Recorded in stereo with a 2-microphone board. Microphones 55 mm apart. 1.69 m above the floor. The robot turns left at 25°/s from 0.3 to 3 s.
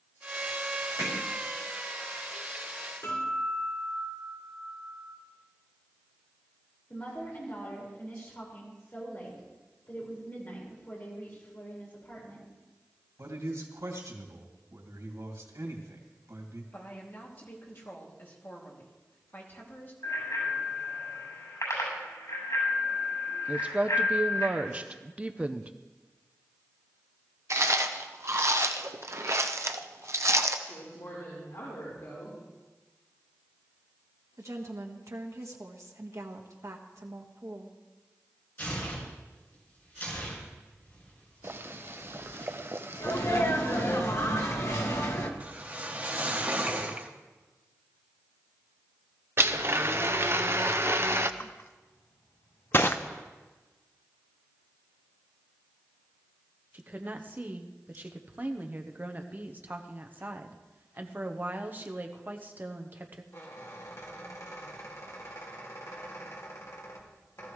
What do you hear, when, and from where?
1.0 s hammering: 80° right, 5.5 m; by 1.3 s 75° right (ahead or behind), 5.5 m
3.0 s a guitar: 65° left (ahead or behind), 5.5 m
6.9 s a woman speaking: 35° left (ahead or behind), 5.5 m
13.2 s a man speaking: 75° right (ahead or behind), 2.5 m
16.7 s a woman speaking: 40° left (ahead or behind), 2.5 m
20.0 s a bicycle bell: 85° left, 7.5 m
23.5 s a woman speaking: 25° right (ahead or behind), 0.6 m
27.5 s chewing: 60° right (ahead or behind), 0.7 m
30.7 s a woman speaking: 70° left (ahead or behind), 4.5 m
34.4 s a woman speaking: 70° right (ahead or behind), 1.5 m
38.6 s tearing paper: 35° left (ahead or behind), 5.5 m
41.4 s boiling: 45° right (ahead or behind), 0.5 m
43.0 s a sneeze: 70° left (ahead or behind), 2 m
45.4 s a whoosh: 30° right (ahead or behind), 0.9 m
49.4 s a blender: 50° right (ahead or behind), 0.5 m
51.4 s crushing: 45° left (ahead or behind), 0.6 m
56.7 s a woman speaking: 35° right (ahead or behind), 1.0 m
63.3 s a squeak: 60° left (ahead or behind), 2 m